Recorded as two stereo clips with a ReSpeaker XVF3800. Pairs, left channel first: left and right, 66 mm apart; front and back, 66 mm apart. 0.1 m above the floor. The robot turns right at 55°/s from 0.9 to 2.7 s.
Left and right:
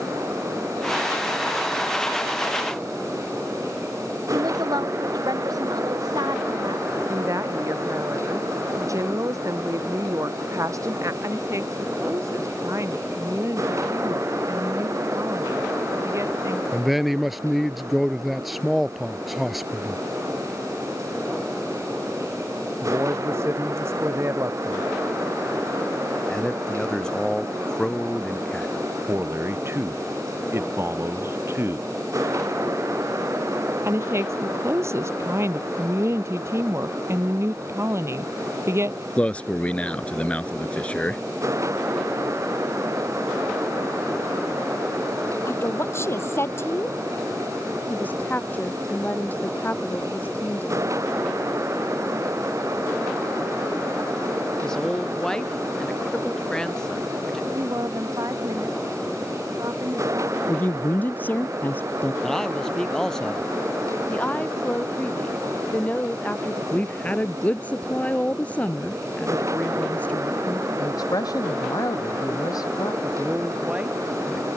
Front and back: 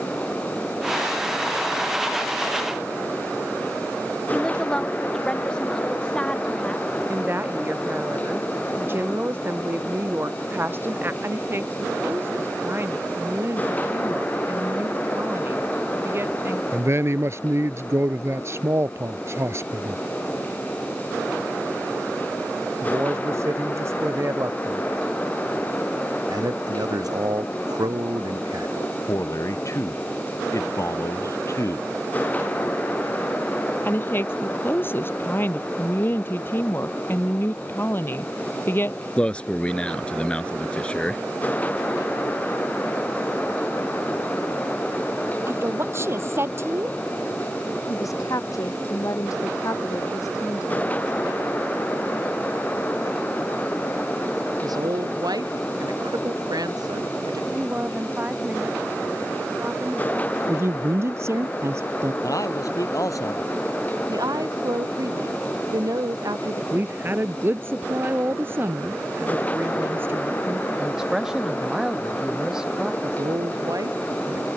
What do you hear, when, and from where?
4.3 s a woman speaking: 75° right
7.1 s a woman speaking: 125° right
11.2 s a woman speaking: 130° right
16.7 s a man speaking: 175° right
22.8 s a man speaking: 135° right
26.3 s a man speaking: 170° left
29.1 s a man speaking: 40° right
33.8 s a woman speaking: 50° right
39.2 s a man speaking: 50° left
45.5 s a woman speaking: 135° left
47.9 s a woman speaking: 30° left
54.6 s a woman speaking: 170° left
57.5 s a woman speaking: 115° right
60.5 s a man speaking: 145° left
62.2 s a man speaking: 10° left
64.1 s a woman speaking: 160° left
66.7 s a woman speaking: 150° left
70.8 s a man speaking: 100° left
73.0 s a woman speaking: 160° right